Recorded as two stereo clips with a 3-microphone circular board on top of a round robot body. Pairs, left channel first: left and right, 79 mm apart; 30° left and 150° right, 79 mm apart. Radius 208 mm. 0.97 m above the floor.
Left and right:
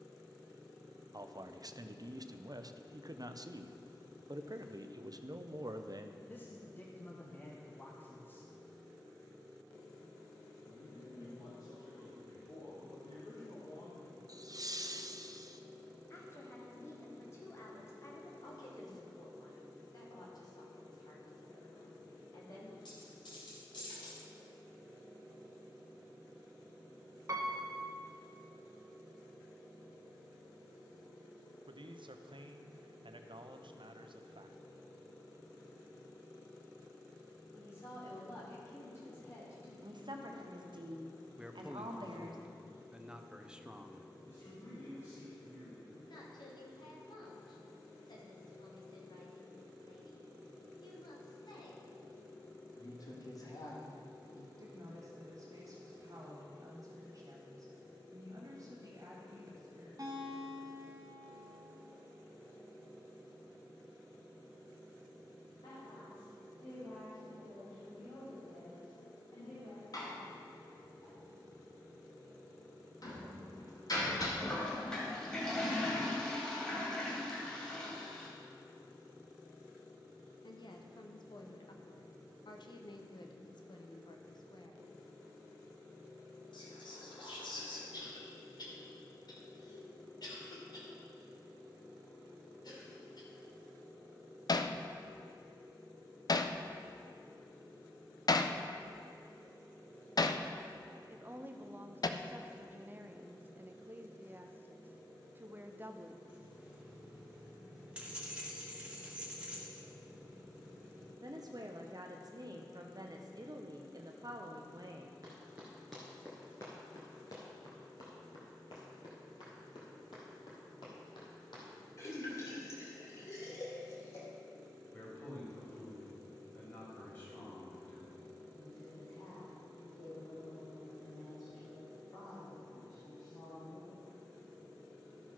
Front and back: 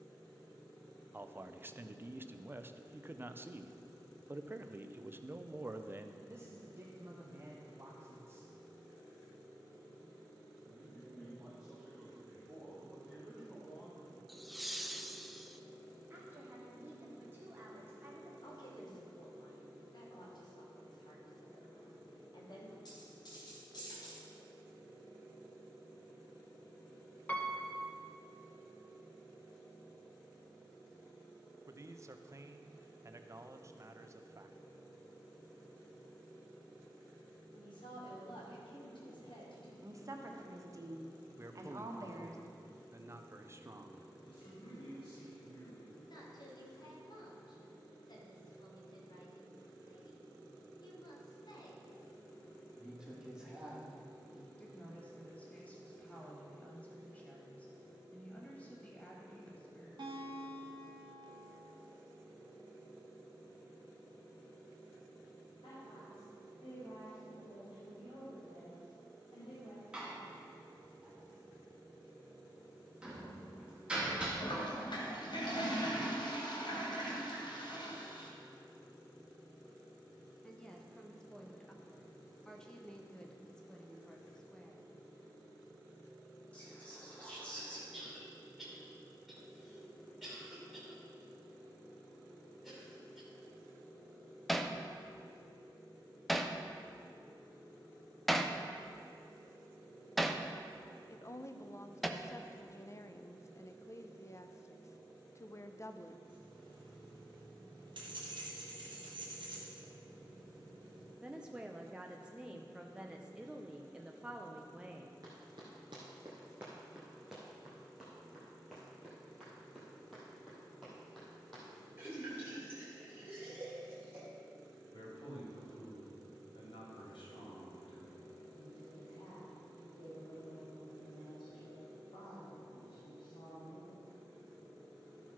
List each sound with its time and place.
1.1 s a man speaking: 95° right, 0.7 m
6.3 s a man speaking: 155° left, 1.0 m
10.6 s a man speaking: 115° left, 2 m
14.3 s laughter: 60° right, 0.9 m
16.1 s a woman speaking: 145° left, 2 m
18.4 s a woman speaking: 55° left, 3 m
22.9 s a dropped coin: 65° left, 2.5 m
27.3 s a piano: 40° right, 1.1 m
31.7 s a man speaking: 100° right, 0.6 m
37.5 s a woman speaking: 30° left, 2.5 m
39.8 s a woman speaking: 105° right, 1.3 m
41.4 s a man speaking: 160° right, 0.9 m
44.2 s a man speaking: 30° left, 3.5 m
46.1 s a woman speaking: 65° left, 2.5 m
52.7 s a woman speaking: 130° left, 2 m
54.6 s a woman speaking: 50° right, 2 m
60.0 s a guitar: 130° right, 0.7 m
65.6 s a woman speaking: 60° left, 3 m
69.9 s a door slam: 130° left, 2 m
74.4 s a toilet flushing: 10° left, 2.5 m
80.4 s a woman speaking: 110° left, 1.2 m
86.5 s whispering: 105° left, 2.5 m
87.9 s a cough: 115° left, 3 m
94.5 s hammering: 115° left, 0.7 m
101.1 s a woman speaking: 25° right, 0.6 m
106.3 s keys jangling: 165° right, 1.5 m
111.2 s a woman speaking: 75° right, 0.8 m
115.2 s running footsteps: 125° right, 0.9 m; by 121.6 s 110° left, 3 m
122.0 s a splash: 145° left, 2 m
124.9 s a man speaking: 25° left, 2.5 m
128.5 s a woman speaking: 45° left, 2.5 m